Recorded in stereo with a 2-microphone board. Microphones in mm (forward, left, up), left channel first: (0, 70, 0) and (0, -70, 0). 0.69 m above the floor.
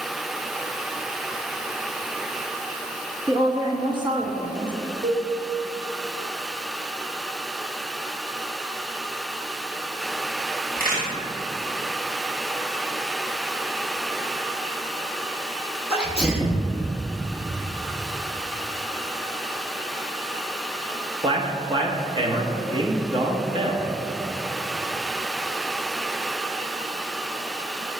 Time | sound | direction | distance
3.3 | a woman speaking | 30° right (ahead or behind) | 0.8 m
5.0 | a cowbell | 60° right (ahead or behind) | 1.0 m
10.8 | a crack | 75° right (ahead or behind) | 2 m
15.9 | a sneeze | 5° right (ahead or behind) | 0.6 m
21.2 | a man speaking | 35° right (ahead or behind) | 0.9 m